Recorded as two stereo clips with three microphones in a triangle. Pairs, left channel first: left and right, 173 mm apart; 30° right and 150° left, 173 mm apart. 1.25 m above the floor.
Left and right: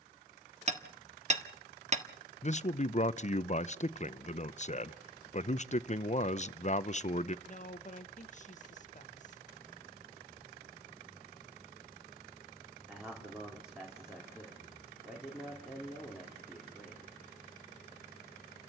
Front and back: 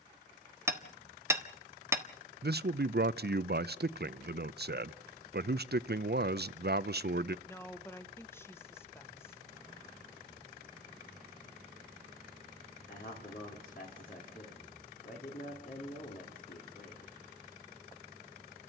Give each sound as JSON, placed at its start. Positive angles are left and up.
{"t": 0.7, "sound": "hammering", "azimuth_deg": -135, "distance_m": 1.4}
{"t": 2.4, "sound": "a man speaking", "azimuth_deg": 135, "distance_m": 0.6}
{"t": 7.5, "sound": "a woman speaking", "azimuth_deg": 45, "distance_m": 1.5}
{"t": 12.9, "sound": "a man speaking", "azimuth_deg": -5, "distance_m": 4.0}